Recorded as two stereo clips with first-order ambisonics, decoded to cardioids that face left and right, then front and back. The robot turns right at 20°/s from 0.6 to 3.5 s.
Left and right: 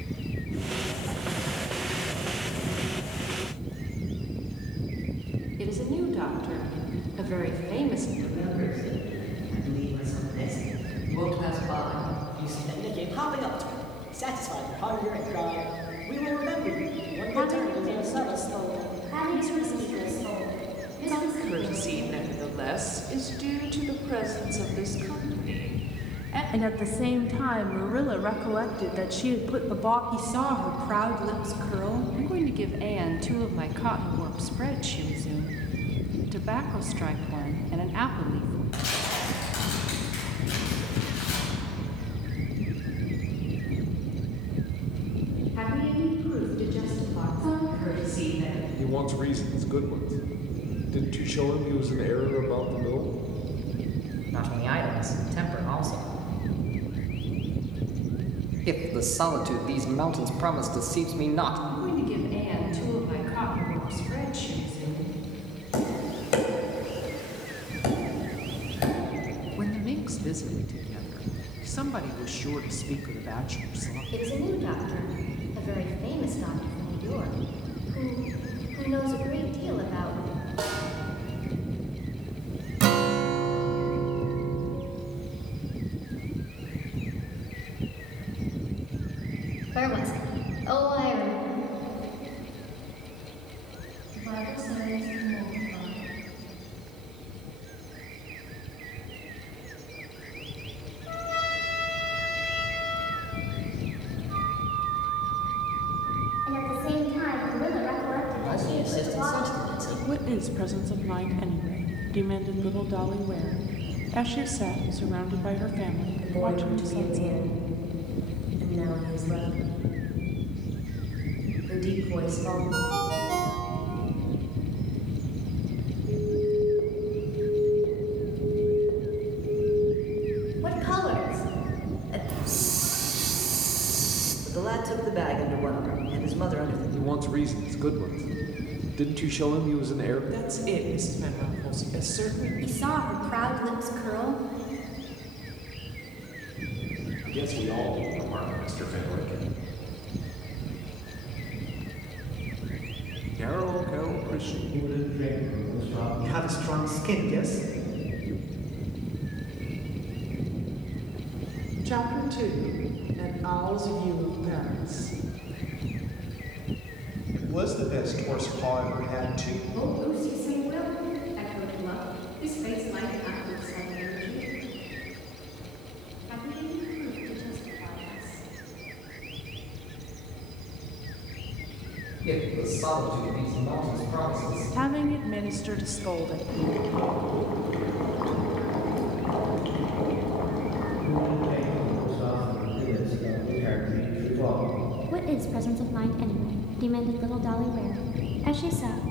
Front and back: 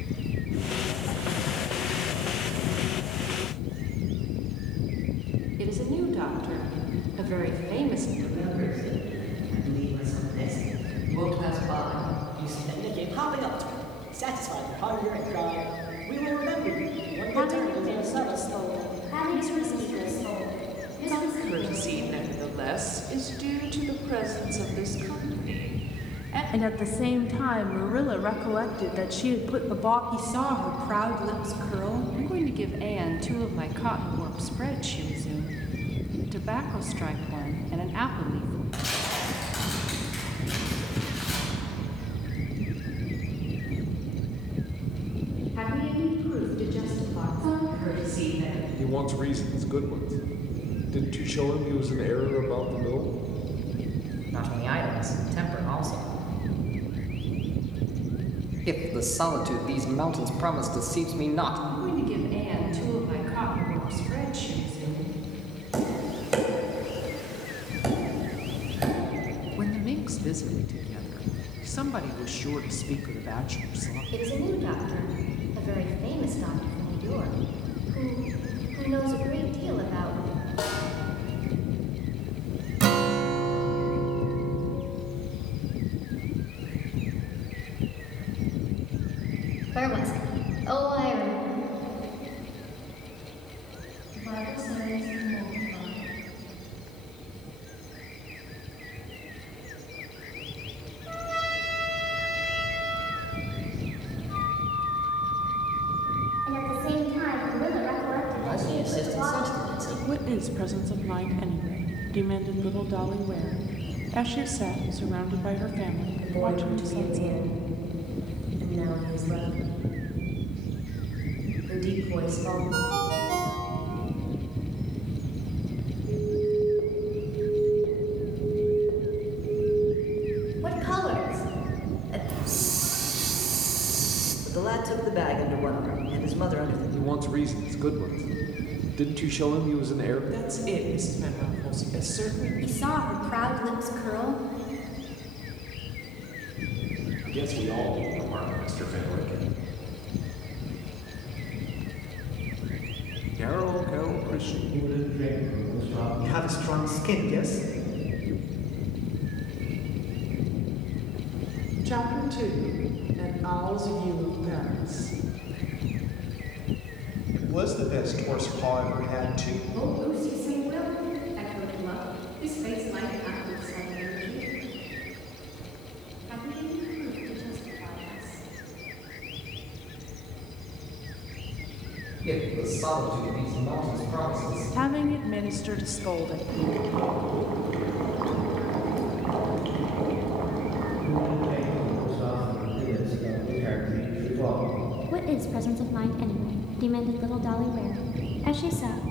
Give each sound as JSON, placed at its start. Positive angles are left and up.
{"t": 5.6, "sound": "a woman speaking", "azimuth_deg": 180, "distance_m": 1.7}
{"t": 8.2, "sound": "a man speaking", "azimuth_deg": 150, "distance_m": 5.0}
{"t": 11.1, "sound": "a man speaking", "azimuth_deg": 145, "distance_m": 5.0}
{"t": 12.7, "sound": "a man speaking", "azimuth_deg": 170, "distance_m": 1.8}
{"t": 17.4, "sound": "a woman speaking", "azimuth_deg": 50, "distance_m": 1.2}
{"t": 19.1, "sound": "a woman speaking", "azimuth_deg": -25, "distance_m": 3.5}
{"t": 21.1, "sound": "a woman speaking", "azimuth_deg": -160, "distance_m": 1.3}
{"t": 26.5, "sound": "a woman speaking", "azimuth_deg": 30, "distance_m": 0.7}
{"t": 30.1, "sound": "a woman speaking", "azimuth_deg": -125, "distance_m": 0.9}
{"t": 32.2, "sound": "a woman speaking", "azimuth_deg": -120, "distance_m": 0.7}
{"t": 38.7, "sound": "tearing paper", "azimuth_deg": 75, "distance_m": 4.0}
{"t": 45.5, "sound": "a woman speaking", "azimuth_deg": 55, "distance_m": 1.6}
{"t": 47.4, "sound": "a woman speaking", "azimuth_deg": 175, "distance_m": 4.0}
{"t": 48.8, "sound": "a man speaking", "azimuth_deg": 65, "distance_m": 1.2}
{"t": 54.3, "sound": "a man speaking", "azimuth_deg": -130, "distance_m": 1.6}
{"t": 58.7, "sound": "a man speaking", "azimuth_deg": -105, "distance_m": 1.0}
{"t": 61.7, "sound": "a woman speaking", "azimuth_deg": 125, "distance_m": 2.0}
{"t": 65.7, "sound": "tapping", "azimuth_deg": 110, "distance_m": 3.0}
{"t": 69.6, "sound": "a woman speaking", "azimuth_deg": 35, "distance_m": 0.7}
{"t": 74.1, "sound": "a woman speaking", "azimuth_deg": 145, "distance_m": 2.0}
{"t": 80.6, "sound": "a snare drum", "azimuth_deg": -25, "distance_m": 4.0}
{"t": 82.8, "sound": "a guitar", "azimuth_deg": -135, "distance_m": 0.7}
{"t": 89.8, "sound": "a woman speaking", "azimuth_deg": 80, "distance_m": 2.0}
{"t": 94.2, "sound": "a woman speaking", "azimuth_deg": -50, "distance_m": 2.5}
{"t": 101.1, "sound": "a trumpet", "azimuth_deg": 95, "distance_m": 2.5}
{"t": 104.3, "sound": "a flute", "azimuth_deg": -15, "distance_m": 5.0}
{"t": 106.5, "sound": "a woman speaking", "azimuth_deg": 150, "distance_m": 4.0}
{"t": 108.4, "sound": "a man speaking", "azimuth_deg": 100, "distance_m": 2.0}
{"t": 110.1, "sound": "a woman speaking", "azimuth_deg": -155, "distance_m": 0.7}
{"t": 116.2, "sound": "a woman speaking", "azimuth_deg": -175, "distance_m": 3.0}
{"t": 122.7, "sound": "a ringtone", "azimuth_deg": -160, "distance_m": 1.0}
{"t": 126.1, "sound": "an alarm", "azimuth_deg": -160, "distance_m": 3.5}
{"t": 130.6, "sound": "a woman speaking", "azimuth_deg": 90, "distance_m": 2.0}
{"t": 132.3, "sound": "a hiss", "azimuth_deg": -140, "distance_m": 0.9}
{"t": 134.4, "sound": "a man speaking", "azimuth_deg": -10, "distance_m": 1.6}
{"t": 136.9, "sound": "a man speaking", "azimuth_deg": -155, "distance_m": 0.8}
{"t": 140.3, "sound": "a woman speaking", "azimuth_deg": -110, "distance_m": 1.5}
{"t": 142.6, "sound": "a woman speaking", "azimuth_deg": -45, "distance_m": 1.4}
{"t": 147.2, "sound": "a man speaking", "azimuth_deg": 140, "distance_m": 1.7}
{"t": 153.4, "sound": "a man speaking", "azimuth_deg": 0, "distance_m": 1.2}
{"t": 154.7, "sound": "a man speaking", "azimuth_deg": 140, "distance_m": 5.0}
{"t": 156.2, "sound": "a man speaking", "azimuth_deg": -15, "distance_m": 2.0}
{"t": 161.8, "sound": "a woman speaking", "azimuth_deg": -120, "distance_m": 1.7}
{"t": 167.3, "sound": "a man speaking", "azimuth_deg": 35, "distance_m": 2.0}
{"t": 169.6, "sound": "a woman speaking", "azimuth_deg": 125, "distance_m": 5.0}
{"t": 176.3, "sound": "a woman speaking", "azimuth_deg": 110, "distance_m": 3.0}
{"t": 182.3, "sound": "a man speaking", "azimuth_deg": 90, "distance_m": 2.5}
{"t": 184.8, "sound": "a woman speaking", "azimuth_deg": 20, "distance_m": 0.6}
{"t": 186.5, "sound": "boiling", "azimuth_deg": 140, "distance_m": 1.9}
{"t": 191.1, "sound": "a man speaking", "azimuth_deg": 125, "distance_m": 2.5}
{"t": 195.1, "sound": "a woman speaking", "azimuth_deg": 5, "distance_m": 0.7}